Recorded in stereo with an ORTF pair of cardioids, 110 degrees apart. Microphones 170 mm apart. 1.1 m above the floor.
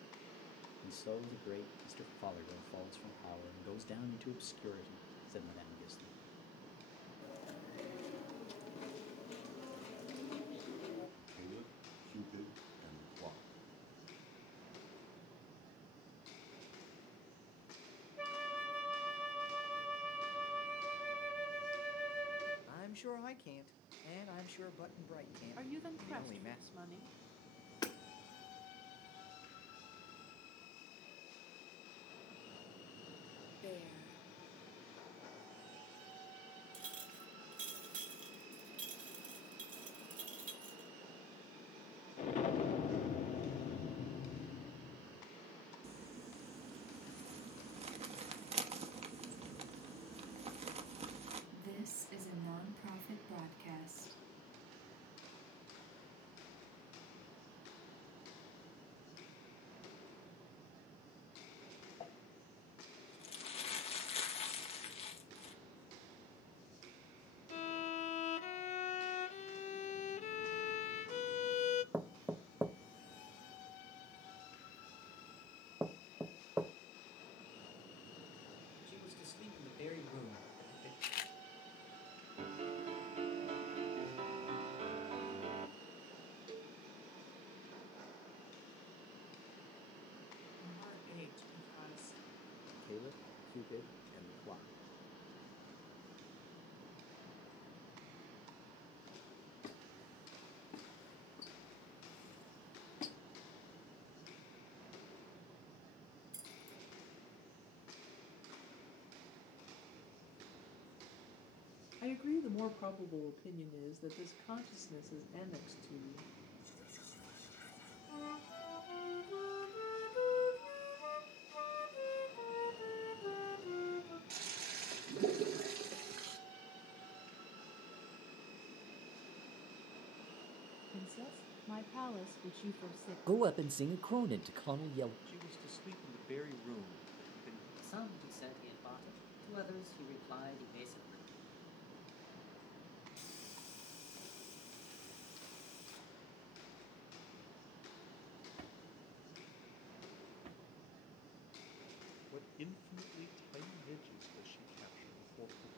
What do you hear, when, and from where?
0.8 s a man speaking: 65° left, 1.2 m
7.2 s chewing: 40° left, 1.4 m
11.2 s a man speaking: 35° right, 1.7 m
18.2 s a flute: 5° right, 1.6 m
22.7 s a man speaking: 70° left, 0.8 m
25.6 s a woman speaking: 10° right, 1.3 m
27.8 s hammering: 25° left, 1.6 m
33.6 s a woman speaking: 60° left, 2.0 m
36.7 s a clink: 50° right, 1.5 m
42.2 s an explosion: 45° left, 1.2 m
45.8 s crumpling: 40° right, 1.2 m
51.5 s a woman speaking: 70° right, 2.5 m
62.0 s crumpling: 40° left, 1.3 m
67.5 s a violin: 45° left, 0.6 m
71.9 s knocking: 10° right, 0.6 m
78.9 s a man speaking: 45° left, 2.5 m
81.0 s a camera shutter: 65° left, 0.7 m
82.4 s a piano: 40° right, 1.3 m
86.5 s a cowbell: 25° right, 1.2 m
90.6 s a woman speaking: 35° left, 2.5 m
92.7 s a man speaking: 20° left, 0.7 m
99.6 s a squeak: 45° left, 2 m
106.3 s keys jangling: 20° right, 0.9 m
112.0 s a woman speaking: 40° left, 1.9 m
116.6 s whispering: 15° left, 1.4 m
118.1 s a flute: 40° left, 2.0 m
124.3 s a toilet flushing: 65° right, 1.2 m
130.9 s a woman speaking: 5° left, 0.9 m
133.3 s a man speaking: 30° right, 0.6 m
135.3 s a man speaking: 5° left, 1.0 m
137.8 s a man speaking: 60° left, 2.5 m
143.1 s a hiss: 35° left, 2.5 m
148.6 s a drawer: 40° right, 1.2 m
152.3 s a man speaking: 45° left, 1.0 m